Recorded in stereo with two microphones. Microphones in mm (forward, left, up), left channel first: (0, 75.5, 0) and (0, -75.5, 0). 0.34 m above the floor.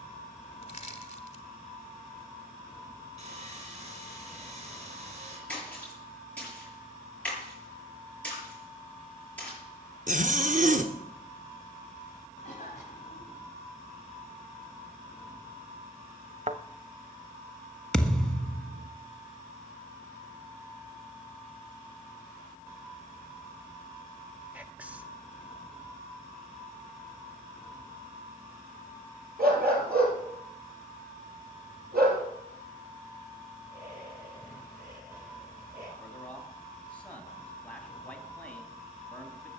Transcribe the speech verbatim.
Further off, the sun, a flash of white flame, burned the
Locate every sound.
0.6 s crushing: 45° left (ahead or behind), 1.4 m
3.2 s sawing: 50° right (ahead or behind), 6.5 m
5.5 s a splash: 10° left (ahead or behind), 8.5 m
10.1 s a zipper: 60° right (ahead or behind), 1.5 m
12.4 s a cough: 45° left (ahead or behind), 4 m
16.5 s a thud: 45° right (ahead or behind), 0.8 m
17.9 s a thud: 5° left (ahead or behind), 1.2 m
24.5 s whispering: 10° right (ahead or behind), 0.9 m
29.4 s a dog barking: 80° right, 4 m
33.6 s breathing: 65° right (ahead or behind), 4 m
36.0 s a man speaking: 10° left (ahead or behind), 3 m